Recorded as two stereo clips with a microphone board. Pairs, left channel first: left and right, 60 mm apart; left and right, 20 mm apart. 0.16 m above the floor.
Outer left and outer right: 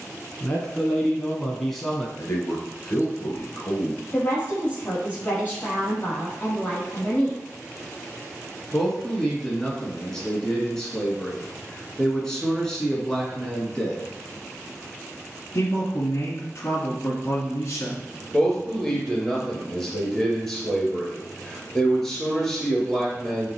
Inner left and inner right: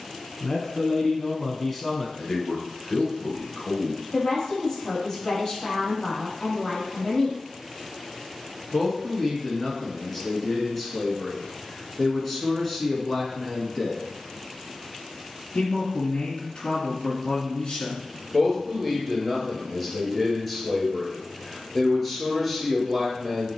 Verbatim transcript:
Let the lady Norma be summoned. They were filthily cold. The rest of his coat was reddish-brown above and light underneath. Both believed in nothing as they did in slavery. They would sooner see a black man dead. People who make trouble for Polynesia. Both believed in nothing as they did in slavery. They would sooner see a black man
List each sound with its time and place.
0.4 s a man speaking: 15° left (ahead or behind), 1.2 m; by 2.1 s centre (ahead or behind), 1.3 m
2.2 s a man speaking: 50° left (ahead or behind), 2.5 m
4.1 s a woman speaking: 30° left (ahead or behind), 3.5 m
8.7 s a man speaking: 10° left (ahead or behind), 1.9 m
15.5 s a man speaking: 45° left (ahead or behind), 1.8 m
18.3 s a man speaking: 5° left (ahead or behind), 3 m